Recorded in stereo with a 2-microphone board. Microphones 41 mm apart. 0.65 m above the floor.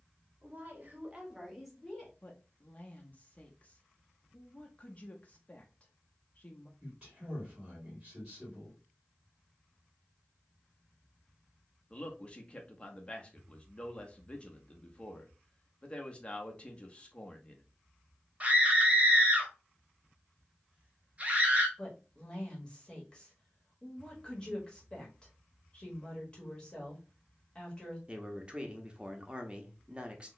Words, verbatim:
Why, whoever is there? For land's sakes, what could you expect? She mu- You terrify me, said Sybil. The look which he kept upon the basket was no less vigilant than before, but there was now a tinge of scorn in it. But land's sakes, what could you expect? She muttered to herself after a They were retreating before an army not expected.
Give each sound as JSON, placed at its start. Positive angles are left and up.
{"t": 0.4, "sound": "a woman speaking", "side_deg": -50, "distance_m": 1.4}
{"t": 2.2, "sound": "a woman speaking", "side_deg": 30, "distance_m": 0.7}
{"t": 6.8, "sound": "a man speaking", "side_deg": -25, "distance_m": 2.0}
{"t": 11.9, "sound": "a man speaking", "side_deg": 25, "distance_m": 0.7}
{"t": 18.4, "sound": "a scream", "side_deg": -35, "distance_m": 1.1}
{"t": 21.8, "sound": "a woman speaking", "side_deg": 20, "distance_m": 1.2}
{"t": 28.1, "sound": "a man speaking", "side_deg": -25, "distance_m": 0.7}